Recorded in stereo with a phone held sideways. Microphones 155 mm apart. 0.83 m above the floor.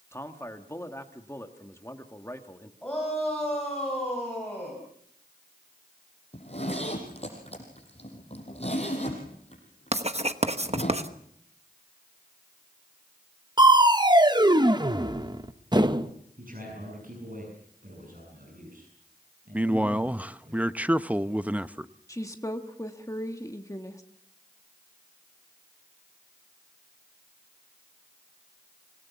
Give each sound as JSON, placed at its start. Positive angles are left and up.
{"t": 0.1, "sound": "a man speaking", "side_deg": 20, "distance_m": 1.6}
{"t": 2.8, "sound": "a shout", "side_deg": 10, "distance_m": 5.5}
{"t": 6.3, "sound": "a zipper", "side_deg": 40, "distance_m": 5.5}
{"t": 9.9, "sound": "writing", "side_deg": -45, "distance_m": 1.1}
{"t": 13.6, "sound": "crushing", "side_deg": -25, "distance_m": 0.9}
{"t": 16.4, "sound": "a man speaking", "side_deg": -65, "distance_m": 7.0}
{"t": 19.5, "sound": "a man speaking", "side_deg": -10, "distance_m": 0.6}
{"t": 22.1, "sound": "a woman speaking", "side_deg": 20, "distance_m": 1.3}